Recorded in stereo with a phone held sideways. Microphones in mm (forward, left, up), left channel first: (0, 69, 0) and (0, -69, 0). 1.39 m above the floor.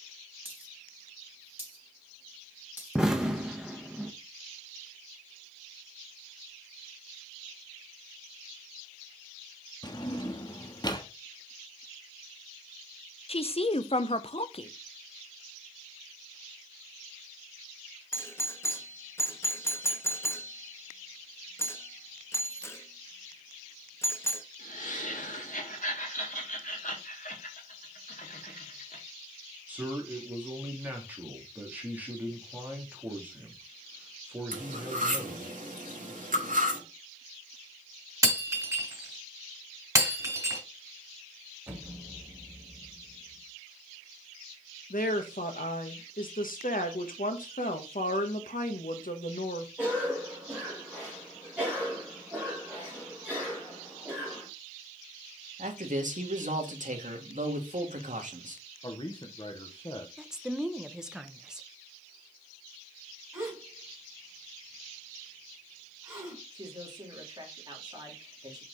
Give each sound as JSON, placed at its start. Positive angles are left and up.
{"t": 0.5, "sound": "a dropped coin", "side_deg": -15, "distance_m": 3.5}
{"t": 3.0, "sound": "an explosion", "side_deg": -5, "distance_m": 0.9}
{"t": 9.8, "sound": "a drawer", "side_deg": 30, "distance_m": 0.9}
{"t": 13.3, "sound": "a woman speaking", "side_deg": 45, "distance_m": 0.6}
{"t": 18.1, "sound": "a doorbell", "side_deg": 20, "distance_m": 0.7}
{"t": 24.6, "sound": "laughter", "side_deg": 70, "distance_m": 2.0}
{"t": 29.7, "sound": "a man speaking", "side_deg": -10, "distance_m": 2.5}
{"t": 34.5, "sound": "cutlery clinking", "side_deg": -70, "distance_m": 2.5}
{"t": 38.2, "sound": "breaking glass", "side_deg": -20, "distance_m": 4.0}
{"t": 41.7, "sound": "an explosion", "side_deg": -15, "distance_m": 1.8}
{"t": 44.9, "sound": "a woman speaking", "side_deg": 85, "distance_m": 1.3}
{"t": 49.8, "sound": "a cough", "side_deg": -10, "distance_m": 2.0}
{"t": 55.6, "sound": "a man speaking", "side_deg": -65, "distance_m": 2.0}
{"t": 58.8, "sound": "a man speaking", "side_deg": 35, "distance_m": 0.9}
{"t": 60.2, "sound": "a woman speaking", "side_deg": -5, "distance_m": 0.8}
{"t": 63.3, "sound": "a gasp", "side_deg": -10, "distance_m": 3.5}
{"t": 66.5, "sound": "a man speaking", "side_deg": -30, "distance_m": 2.5}